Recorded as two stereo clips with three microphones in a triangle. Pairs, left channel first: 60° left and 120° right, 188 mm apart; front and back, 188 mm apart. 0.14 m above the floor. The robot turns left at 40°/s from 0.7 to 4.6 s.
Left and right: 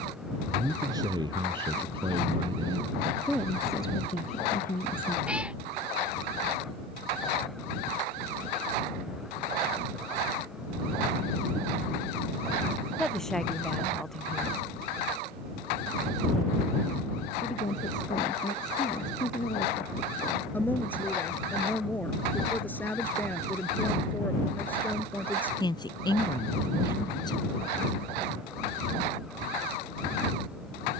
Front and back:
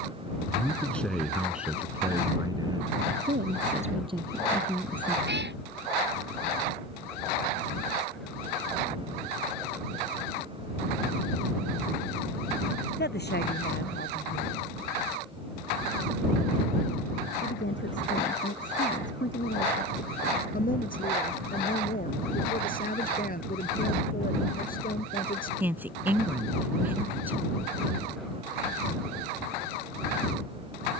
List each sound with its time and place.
0.5 s a man speaking: 65° right; by 3.0 s 155° right
3.3 s a woman speaking: 150° left; by 5.2 s 100° left
5.3 s a cat meowing: 155° left
13.0 s a woman speaking: 25° right
17.4 s a woman speaking: 10° left
20.5 s a woman speaking: 15° right
25.6 s a woman speaking: 105° left